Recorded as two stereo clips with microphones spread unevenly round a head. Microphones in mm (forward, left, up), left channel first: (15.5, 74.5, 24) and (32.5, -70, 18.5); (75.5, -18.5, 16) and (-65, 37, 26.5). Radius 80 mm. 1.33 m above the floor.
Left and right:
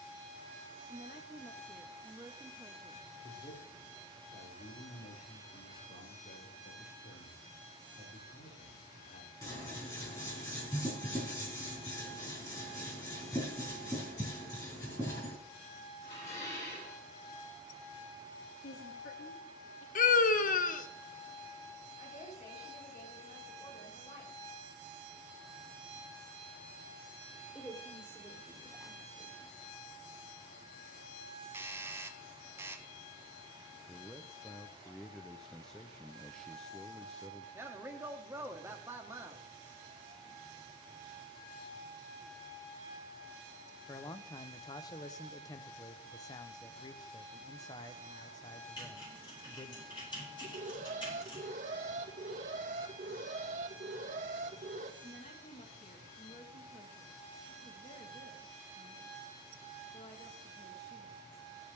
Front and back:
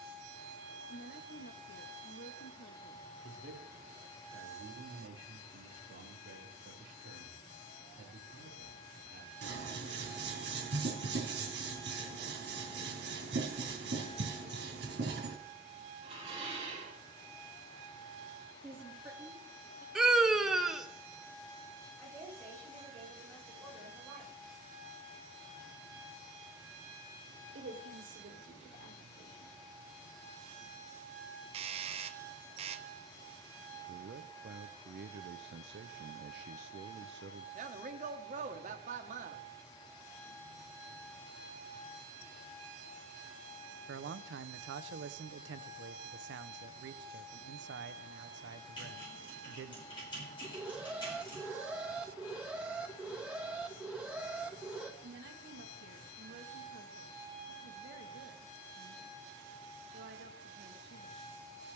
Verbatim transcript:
And then I came up here, real composure. His victory by leading the nation through the strong thread of Turkish tyranny had become a battle not He's in Britain. I dare say she never gave a domestic order in her life. It is uncivic of you to ask such things. The red cloud created a sensation as she slowly settled down the Ringgold Road, about five miles. For a long time, Natasha listened attentively to the sounds that reached her from inside and outside the room. She didn't. And then I came up here, real composure. It was very good, to me, though I don't suppose she was.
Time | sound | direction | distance
0.9 | a woman speaking | 5° right | 1.0 m
3.2 | a man speaking | 145° left | 5 m
9.4 | scissors | 160° left | 2.5 m
16.0 | dishes clattering | 105° left | 7 m
18.6 | a woman speaking | 85° left | 2.5 m
19.9 | a scream | 70° left | 1.0 m
22.0 | a woman speaking | 60° left | 7 m
27.6 | a woman speaking | 175° right | 1.5 m
31.5 | a doorbell | 155° right | 0.5 m
33.9 | a man speaking | 175° right | 0.5 m
37.5 | a man speaking | 160° right | 1.2 m
43.9 | a man speaking | 165° left | 0.7 m
48.8 | typing on a keyboard | 35° left | 9 m
50.4 | an alarm | 120° right | 0.8 m
55.0 | a woman speaking | 150° left | 1.7 m